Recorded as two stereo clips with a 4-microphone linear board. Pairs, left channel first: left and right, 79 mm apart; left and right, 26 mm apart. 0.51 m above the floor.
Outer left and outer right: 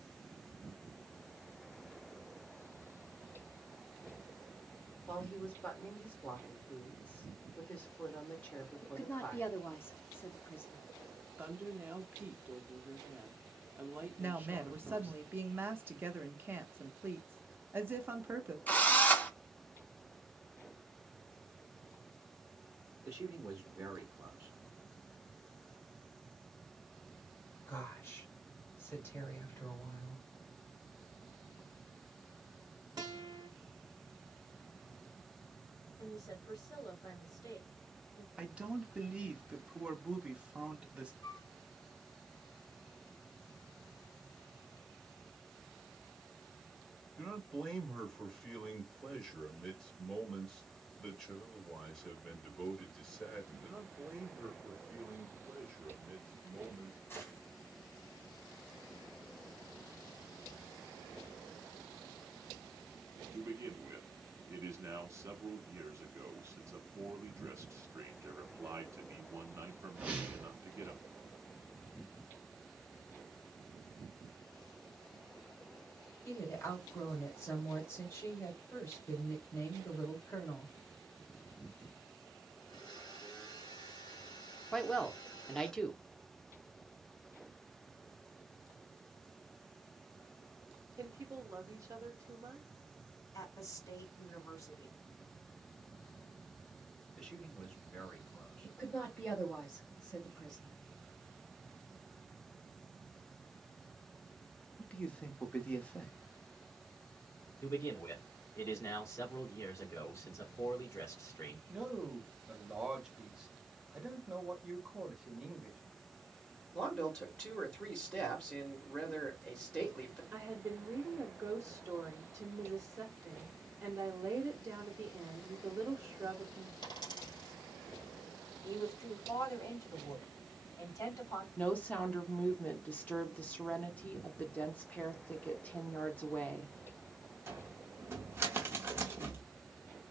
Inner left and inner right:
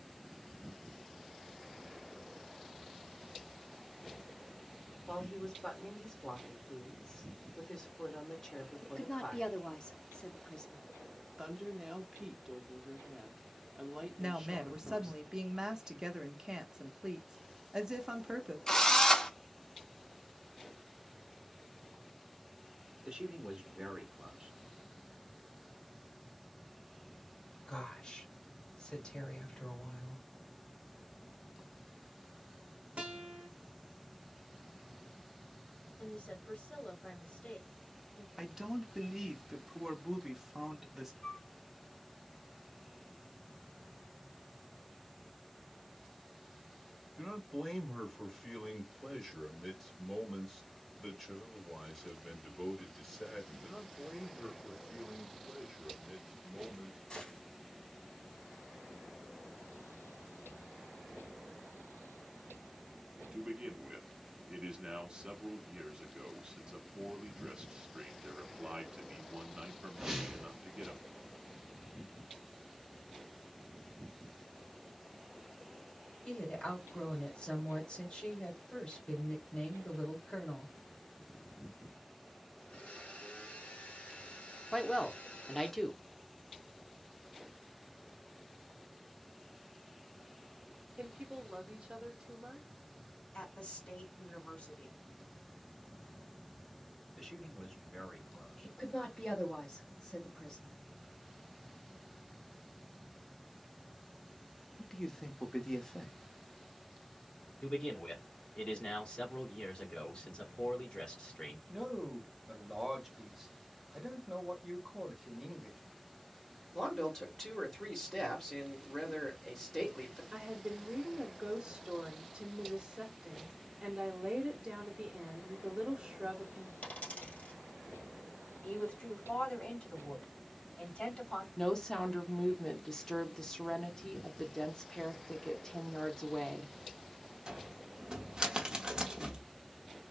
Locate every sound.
5.1 s a woman speaking: 20° left (ahead or behind), 1.4 m
8.8 s a woman speaking: 30° left (ahead or behind), 0.7 m
11.4 s a woman speaking: 25° right (ahead or behind), 0.8 m
14.2 s a woman speaking: 30° right (ahead or behind), 0.7 m
18.7 s a drill: 20° left (ahead or behind), 0.6 m
23.1 s a man speaking: 30° right (ahead or behind), 0.9 m
27.7 s a woman speaking: 30° left (ahead or behind), 1.5 m
33.0 s a guitar: 60° right (ahead or behind), 1.2 m
36.0 s a woman speaking: 50° left (ahead or behind), 2 m
38.4 s a man speaking: 15° right (ahead or behind), 0.8 m
41.2 s a flute: 60° left (ahead or behind), 2.5 m
47.2 s a man speaking: 10° left (ahead or behind), 1.2 m
53.6 s a man speaking: 30° right (ahead or behind), 1.4 m
57.1 s a gunshot: 30° left (ahead or behind), 1.4 m
63.3 s a man speaking: 40° right (ahead or behind), 1.0 m
70.0 s a whoosh: 15° right (ahead or behind), 1.1 m
76.2 s a woman speaking: 35° left (ahead or behind), 2.0 m
82.6 s a blender: 70° left (ahead or behind), 2.5 m
84.7 s a man speaking: 5° left (ahead or behind), 0.6 m
91.0 s a woman speaking: 40° right (ahead or behind), 1.2 m
93.3 s a woman speaking: 40° left (ahead or behind), 2.5 m
97.2 s a man speaking: 10° left (ahead or behind), 1.3 m
98.6 s a woman speaking: 15° left (ahead or behind), 1.4 m
104.8 s a man speaking: 15° left (ahead or behind), 0.8 m
107.6 s a man speaking: 40° left (ahead or behind), 1.6 m
111.7 s a man speaking: 10° right (ahead or behind), 1.2 m
116.7 s a man speaking: 15° left (ahead or behind), 1.4 m
120.3 s a woman speaking: 30° right (ahead or behind), 1.0 m
126.8 s a dropped coin: 70° left (ahead or behind), 1.9 m
128.6 s a woman speaking: 45° left (ahead or behind), 2 m
131.6 s a woman speaking: 20° left (ahead or behind), 0.7 m
137.5 s a cupboard door: 30° right (ahead or behind), 1.0 m